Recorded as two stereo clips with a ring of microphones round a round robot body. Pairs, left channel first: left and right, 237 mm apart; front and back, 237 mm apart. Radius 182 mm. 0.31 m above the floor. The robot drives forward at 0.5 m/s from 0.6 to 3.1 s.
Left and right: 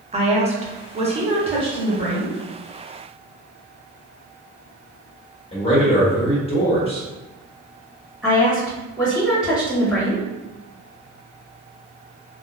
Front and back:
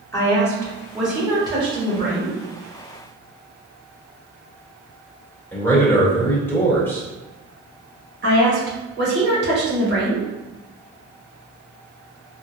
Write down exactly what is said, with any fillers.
I asked, was he not touched in the brain? And right at our very doors. I asked, was he not touched in the brain?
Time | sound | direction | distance
0.1 | a woman speaking | 65° right | 0.9 m
5.5 | a man speaking | 70° left | 1.3 m
8.2 | a woman speaking | 175° right | 1.4 m